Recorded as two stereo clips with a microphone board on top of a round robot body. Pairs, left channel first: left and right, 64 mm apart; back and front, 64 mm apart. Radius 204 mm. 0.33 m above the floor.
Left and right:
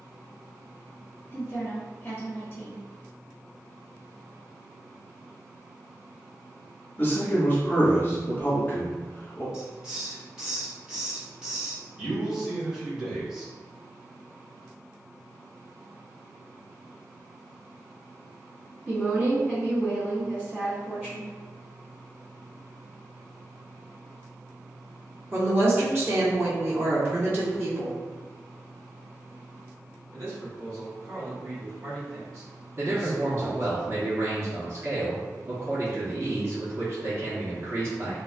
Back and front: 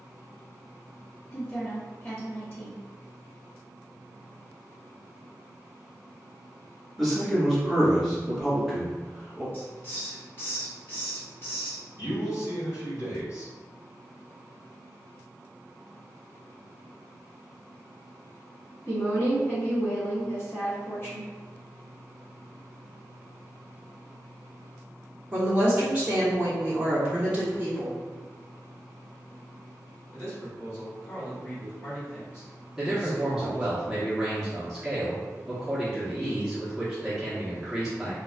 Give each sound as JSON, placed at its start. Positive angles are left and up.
{"t": 1.3, "sound": "a woman speaking", "azimuth_deg": 130, "distance_m": 1.4}
{"t": 7.0, "sound": "a man speaking", "azimuth_deg": 85, "distance_m": 1.5}
{"t": 9.5, "sound": "a hiss", "azimuth_deg": -160, "distance_m": 1.5}
{"t": 12.0, "sound": "a man speaking", "azimuth_deg": -170, "distance_m": 1.8}
{"t": 18.9, "sound": "a woman speaking", "azimuth_deg": -145, "distance_m": 1.6}
{"t": 25.3, "sound": "a woman speaking", "azimuth_deg": -60, "distance_m": 1.1}
{"t": 30.1, "sound": "a man speaking", "azimuth_deg": -125, "distance_m": 1.7}
{"t": 32.8, "sound": "a man speaking", "azimuth_deg": -90, "distance_m": 1.1}